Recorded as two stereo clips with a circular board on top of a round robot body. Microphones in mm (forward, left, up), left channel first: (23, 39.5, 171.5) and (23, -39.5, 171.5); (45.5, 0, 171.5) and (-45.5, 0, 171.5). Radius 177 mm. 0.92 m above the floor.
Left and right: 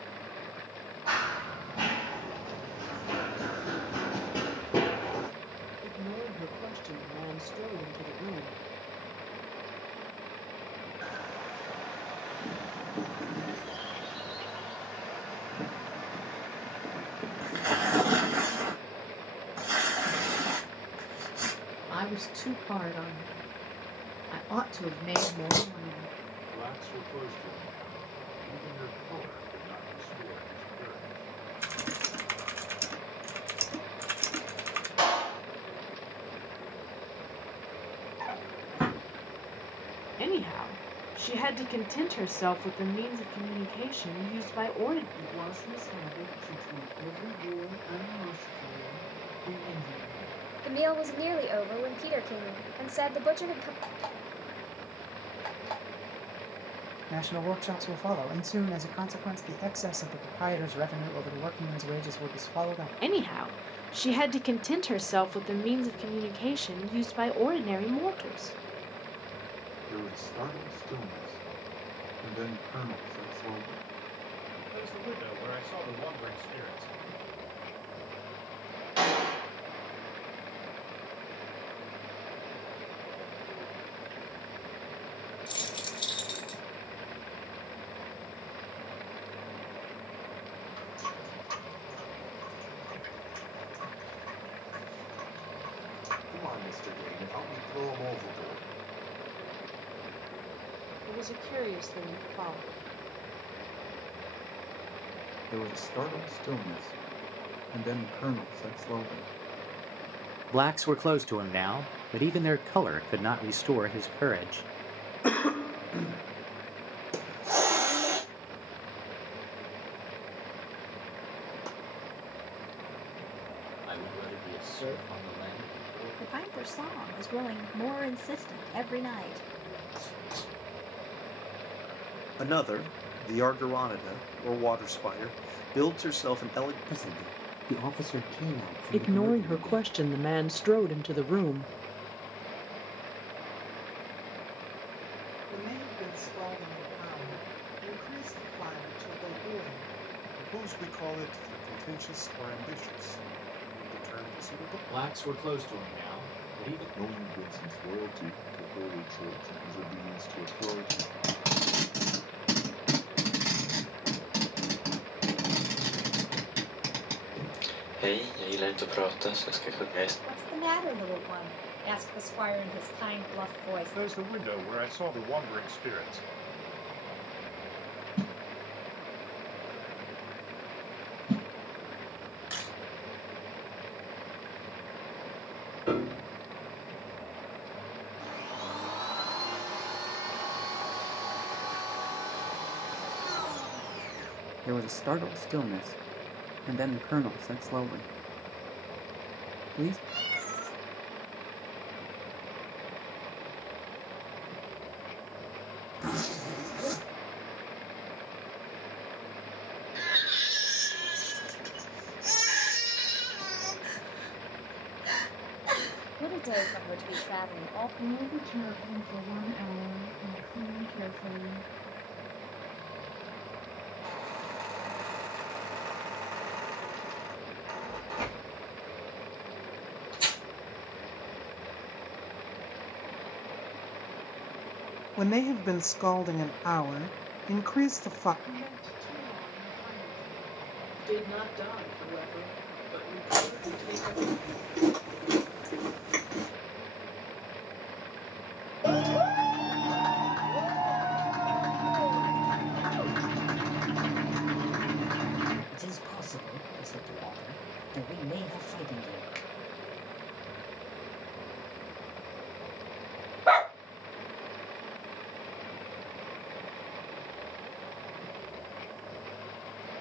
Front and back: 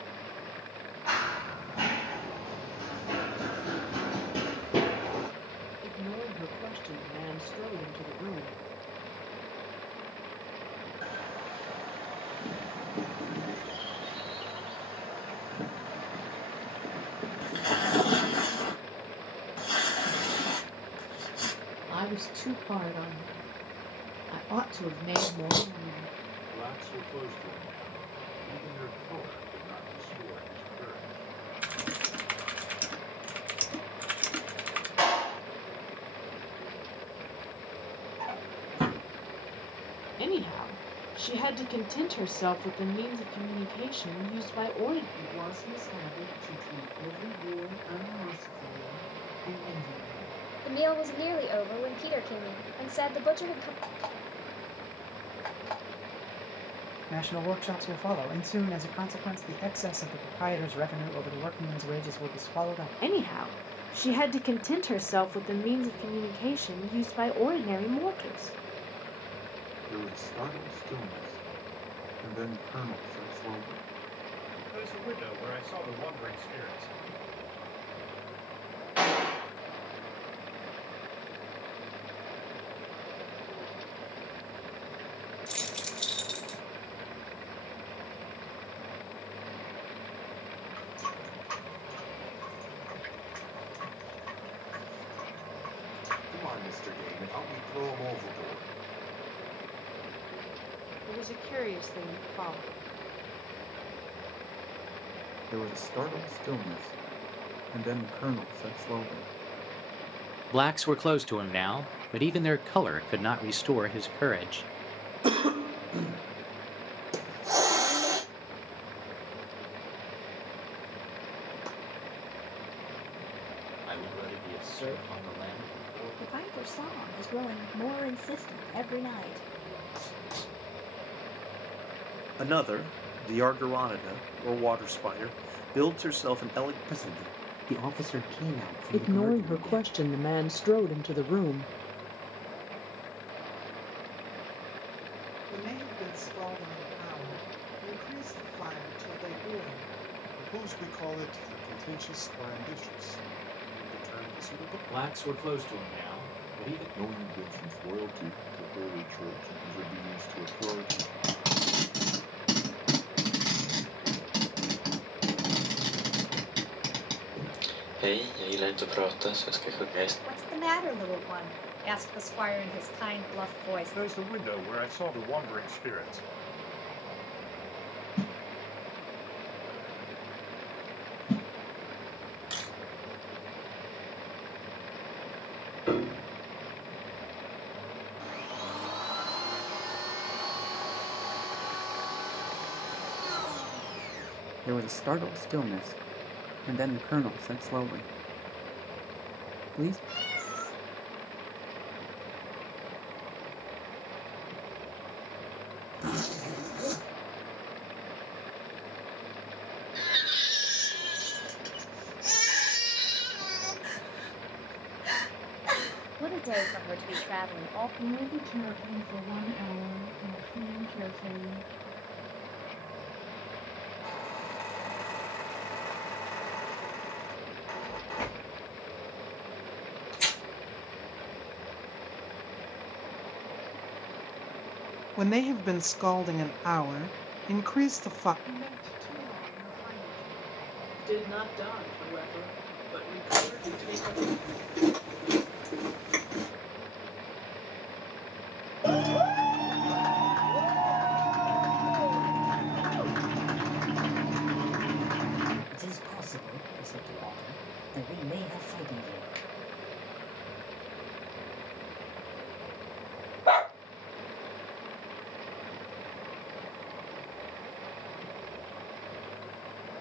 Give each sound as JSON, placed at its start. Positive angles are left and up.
{"t": 1.1, "sound": "running footsteps", "azimuth_deg": -115, "distance_m": 2.0}
{"t": 5.8, "sound": "a woman speaking", "azimuth_deg": -105, "distance_m": 0.9}
{"t": 11.0, "sound": "a bird", "azimuth_deg": -175, "distance_m": 1.0}
{"t": 17.4, "sound": "tearing paper", "azimuth_deg": -35, "distance_m": 0.5}
{"t": 21.9, "sound": "a woman speaking", "azimuth_deg": 175, "distance_m": 0.7}
{"t": 25.1, "sound": "writing", "azimuth_deg": 40, "distance_m": 0.8}
{"t": 26.5, "sound": "a man speaking", "azimuth_deg": -120, "distance_m": 2.0}
{"t": 31.6, "sound": "typing on a keyboard", "azimuth_deg": -120, "distance_m": 0.7}
{"t": 35.0, "sound": "a clap", "azimuth_deg": -110, "distance_m": 2.0}
{"t": 38.2, "sound": "a drawer", "azimuth_deg": -160, "distance_m": 0.8}
{"t": 40.2, "sound": "a woman speaking", "azimuth_deg": 30, "distance_m": 0.8}
{"t": 45.2, "sound": "a woman speaking", "azimuth_deg": -135, "distance_m": 1.7}
{"t": 50.6, "sound": "a woman speaking", "azimuth_deg": -45, "distance_m": 0.6}
{"t": 53.8, "sound": "an alarm clock", "azimuth_deg": -75, "distance_m": 0.7}
{"t": 57.1, "sound": "a man speaking", "azimuth_deg": -60, "distance_m": 0.9}
{"t": 63.0, "sound": "a woman speaking", "azimuth_deg": 5, "distance_m": 0.7}
{"t": 69.9, "sound": "a man speaking", "azimuth_deg": -125, "distance_m": 2.0}
{"t": 74.7, "sound": "a man speaking", "azimuth_deg": -100, "distance_m": 2.0}
{"t": 79.0, "sound": "a gunshot", "azimuth_deg": -105, "distance_m": 0.6}
{"t": 85.5, "sound": "keys jangling", "azimuth_deg": 80, "distance_m": 0.6}
{"t": 90.8, "sound": "a running tap", "azimuth_deg": -105, "distance_m": 1.4}
{"t": 96.3, "sound": "a man speaking", "azimuth_deg": -125, "distance_m": 1.9}
{"t": 101.1, "sound": "a woman speaking", "azimuth_deg": -75, "distance_m": 0.7}
{"t": 105.5, "sound": "a man speaking", "azimuth_deg": 125, "distance_m": 0.9}
{"t": 110.5, "sound": "a man speaking", "azimuth_deg": -90, "distance_m": 0.6}
{"t": 115.2, "sound": "a cough", "azimuth_deg": 160, "distance_m": 0.5}
{"t": 117.1, "sound": "a hiss", "azimuth_deg": -135, "distance_m": 0.7}
{"t": 121.7, "sound": "chopping", "azimuth_deg": -135, "distance_m": 1.3}
{"t": 123.9, "sound": "a man speaking", "azimuth_deg": -95, "distance_m": 2.0}
{"t": 126.2, "sound": "a woman speaking", "azimuth_deg": 0, "distance_m": 0.7}
{"t": 129.9, "sound": "writing", "azimuth_deg": -125, "distance_m": 2.5}
{"t": 132.4, "sound": "a man speaking", "azimuth_deg": 120, "distance_m": 0.7}
{"t": 136.9, "sound": "a man speaking", "azimuth_deg": 80, "distance_m": 0.5}
{"t": 138.9, "sound": "a woman speaking", "azimuth_deg": 10, "distance_m": 0.5}
{"t": 145.5, "sound": "a woman speaking", "azimuth_deg": -90, "distance_m": 2.5}
{"t": 150.4, "sound": "a man speaking", "azimuth_deg": 40, "distance_m": 0.8}
{"t": 154.9, "sound": "a man speaking", "azimuth_deg": -120, "distance_m": 1.8}
{"t": 156.9, "sound": "a man speaking", "azimuth_deg": 115, "distance_m": 0.5}
{"t": 160.5, "sound": "tape being pulled", "azimuth_deg": -145, "distance_m": 2.0}
{"t": 167.4, "sound": "singing", "azimuth_deg": 145, "distance_m": 1.2}
{"t": 170.3, "sound": "a woman speaking", "azimuth_deg": -95, "distance_m": 1.2}
{"t": 173.9, "sound": "a man speaking", "azimuth_deg": -60, "distance_m": 0.7}
{"t": 178.2, "sound": "a whoosh", "azimuth_deg": -80, "distance_m": 1.2}
{"t": 182.5, "sound": "a camera shutter", "azimuth_deg": -155, "distance_m": 1.1}
{"t": 185.9, "sound": "a piano", "azimuth_deg": -75, "distance_m": 0.6}
{"t": 188.2, "sound": "a blender", "azimuth_deg": -130, "distance_m": 1.9}
{"t": 194.7, "sound": "a man speaking", "azimuth_deg": -130, "distance_m": 0.6}
{"t": 200.1, "sound": "a cat meowing", "azimuth_deg": -75, "distance_m": 0.9}
{"t": 205.9, "sound": "a zipper", "azimuth_deg": 180, "distance_m": 0.9}
{"t": 209.9, "sound": "a baby crying", "azimuth_deg": -145, "distance_m": 1.7}
{"t": 213.8, "sound": "crying", "azimuth_deg": -100, "distance_m": 2.0}
{"t": 216.2, "sound": "a woman speaking", "azimuth_deg": 105, "distance_m": 0.5}
{"t": 218.0, "sound": "a woman speaking", "azimuth_deg": -135, "distance_m": 2.0}
{"t": 224.0, "sound": "a squeak", "azimuth_deg": -60, "distance_m": 0.8}
{"t": 230.1, "sound": "tearing paper", "azimuth_deg": -90, "distance_m": 2.0}
{"t": 235.2, "sound": "a woman speaking", "azimuth_deg": 95, "distance_m": 0.5}
{"t": 238.4, "sound": "a woman speaking", "azimuth_deg": -115, "distance_m": 2.5}
{"t": 241.0, "sound": "a woman speaking", "azimuth_deg": -120, "distance_m": 2.5}
{"t": 243.3, "sound": "chewing", "azimuth_deg": -125, "distance_m": 1.8}
{"t": 248.8, "sound": "a clap", "azimuth_deg": -120, "distance_m": 1.7}
{"t": 255.7, "sound": "a man speaking", "azimuth_deg": 120, "distance_m": 1.2}
{"t": 259.4, "sound": "a finger snap", "azimuth_deg": 180, "distance_m": 1.3}
{"t": 263.5, "sound": "a dog barking", "azimuth_deg": -5, "distance_m": 0.7}